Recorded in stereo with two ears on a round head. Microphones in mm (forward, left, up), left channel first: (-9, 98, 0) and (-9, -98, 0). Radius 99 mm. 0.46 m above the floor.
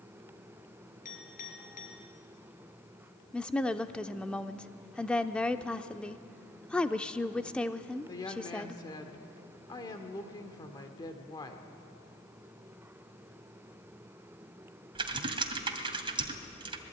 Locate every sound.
1.1 s a clink: 40° left (ahead or behind), 5 m
3.3 s a woman speaking: 5° left (ahead or behind), 0.7 m
8.1 s a woman speaking: 20° left (ahead or behind), 1.5 m
14.9 s typing on a keyboard: 25° right (ahead or behind), 2 m